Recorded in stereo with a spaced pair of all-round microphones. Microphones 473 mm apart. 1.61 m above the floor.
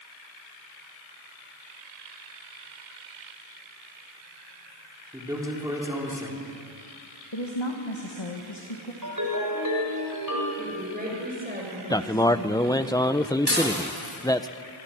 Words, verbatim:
He built it for its own sake. It is not necessary to speak of it. Doctor Martineau went on with lucidity that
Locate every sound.
5.1 s a man speaking: 5° right (ahead or behind), 4 m
7.3 s a woman speaking: 70° left (ahead or behind), 1.9 m
9.0 s a ringtone: 40° right (ahead or behind), 5.5 m
10.6 s a woman speaking: 20° right (ahead or behind), 7 m
11.9 s a man speaking: 10° left (ahead or behind), 0.6 m
13.5 s dishes clattering: 30° left (ahead or behind), 6.5 m